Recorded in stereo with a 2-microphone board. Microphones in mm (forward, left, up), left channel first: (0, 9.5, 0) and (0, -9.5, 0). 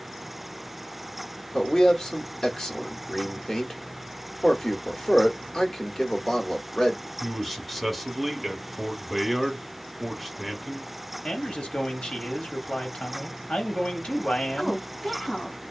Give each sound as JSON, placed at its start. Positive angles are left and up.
{"t": 1.5, "sound": "a man speaking", "side_deg": 30, "distance_m": 1.0}
{"t": 7.2, "sound": "a man speaking", "side_deg": 5, "distance_m": 1.0}
{"t": 11.2, "sound": "a man speaking", "side_deg": 75, "distance_m": 1.2}
{"t": 14.6, "sound": "a woman speaking", "side_deg": 35, "distance_m": 1.3}